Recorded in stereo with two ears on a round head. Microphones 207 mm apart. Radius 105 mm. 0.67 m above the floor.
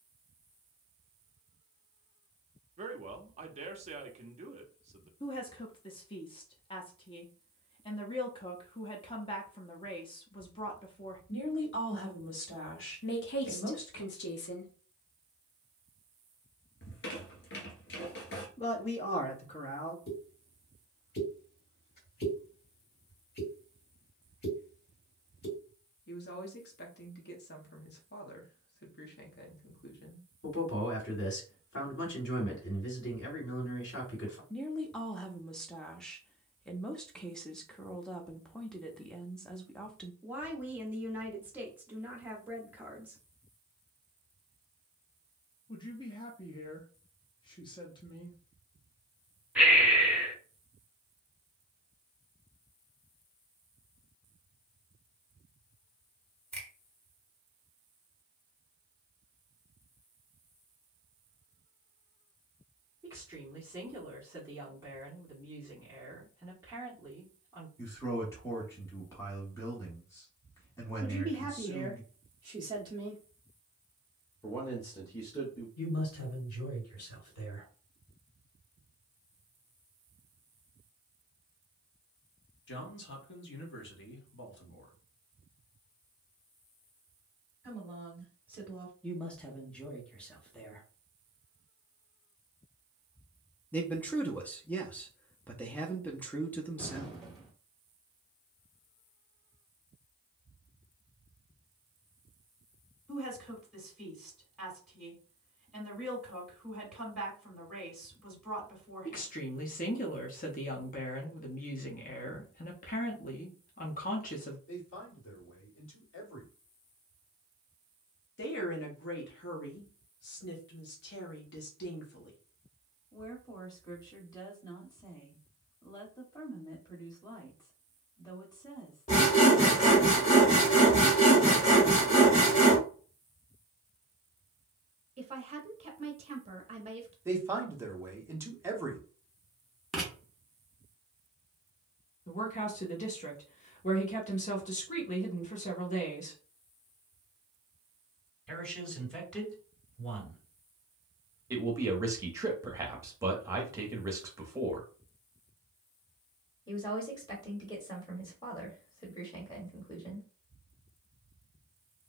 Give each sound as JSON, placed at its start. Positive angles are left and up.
{"t": 2.8, "sound": "a man speaking", "side_deg": -30, "distance_m": 0.8}
{"t": 5.2, "sound": "a woman speaking", "side_deg": 25, "distance_m": 0.6}
{"t": 11.3, "sound": "a woman speaking", "side_deg": 60, "distance_m": 1.8}
{"t": 13.0, "sound": "a woman speaking", "side_deg": 55, "distance_m": 0.8}
{"t": 16.8, "sound": "a squeak", "side_deg": 60, "distance_m": 1.2}
{"t": 18.6, "sound": "a man speaking", "side_deg": 30, "distance_m": 1.0}
{"t": 20.1, "sound": "a pop", "side_deg": 50, "distance_m": 1.7}
{"t": 26.1, "sound": "a woman speaking", "side_deg": 50, "distance_m": 1.0}
{"t": 30.4, "sound": "a man speaking", "side_deg": 60, "distance_m": 2.0}
{"t": 34.5, "sound": "a woman speaking", "side_deg": 5, "distance_m": 0.6}
{"t": 40.2, "sound": "a woman speaking", "side_deg": -10, "distance_m": 1.1}
{"t": 45.7, "sound": "a man speaking", "side_deg": 20, "distance_m": 0.7}
{"t": 49.5, "sound": "breathing", "side_deg": -5, "distance_m": 2.5}
{"t": 56.5, "sound": "a finger snap", "side_deg": 5, "distance_m": 2.5}
{"t": 63.0, "sound": "a woman speaking", "side_deg": -15, "distance_m": 1.7}
{"t": 67.8, "sound": "a man speaking", "side_deg": 15, "distance_m": 1.3}
{"t": 71.0, "sound": "a man speaking", "side_deg": -20, "distance_m": 1.2}
{"t": 74.4, "sound": "a man speaking", "side_deg": 15, "distance_m": 0.9}
{"t": 75.8, "sound": "a man speaking", "side_deg": 75, "distance_m": 2.0}
{"t": 82.7, "sound": "a man speaking", "side_deg": 55, "distance_m": 1.3}
{"t": 87.6, "sound": "a woman speaking", "side_deg": -5, "distance_m": 2.5}
{"t": 89.0, "sound": "a man speaking", "side_deg": 5, "distance_m": 1.0}
{"t": 93.7, "sound": "a man speaking", "side_deg": 10, "distance_m": 0.6}
{"t": 96.8, "sound": "an explosion", "side_deg": 0, "distance_m": 1.9}
{"t": 103.1, "sound": "a woman speaking", "side_deg": 5, "distance_m": 2.5}
{"t": 109.0, "sound": "a woman speaking", "side_deg": 40, "distance_m": 0.8}
{"t": 114.7, "sound": "a man speaking", "side_deg": 65, "distance_m": 2.0}
{"t": 118.4, "sound": "a woman speaking", "side_deg": 55, "distance_m": 1.0}
{"t": 123.1, "sound": "a woman speaking", "side_deg": 20, "distance_m": 1.4}
{"t": 129.1, "sound": "sawing", "side_deg": 30, "distance_m": 1.6}
{"t": 135.2, "sound": "a woman speaking", "side_deg": -30, "distance_m": 0.9}
{"t": 137.2, "sound": "a man speaking", "side_deg": -10, "distance_m": 1.1}
{"t": 139.9, "sound": "writing", "side_deg": 0, "distance_m": 1.4}
{"t": 142.3, "sound": "a woman speaking", "side_deg": 35, "distance_m": 1.2}
{"t": 148.5, "sound": "a man speaking", "side_deg": 5, "distance_m": 2.5}
{"t": 151.5, "sound": "a man speaking", "side_deg": -15, "distance_m": 0.9}
{"t": 156.7, "sound": "a woman speaking", "side_deg": 20, "distance_m": 1.5}